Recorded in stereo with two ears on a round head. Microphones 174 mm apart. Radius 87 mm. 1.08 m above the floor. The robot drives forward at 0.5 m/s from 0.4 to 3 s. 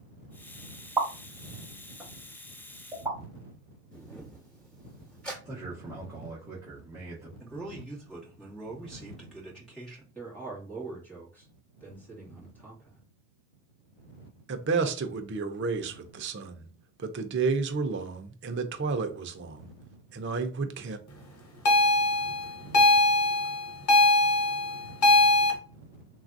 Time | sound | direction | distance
1.0 | a pop | 15° right (ahead or behind) | 0.7 m
3.9 | a camera shutter | 5° left (ahead or behind) | 2 m
5.5 | a man speaking | 15° right (ahead or behind) | 0.9 m
7.4 | a man speaking | 5° left (ahead or behind) | 1.7 m
10.2 | a man speaking | 10° left (ahead or behind) | 1.7 m
14.5 | a man speaking | 65° right (ahead or behind) | 0.6 m
21.1 | a bell | 85° left | 0.8 m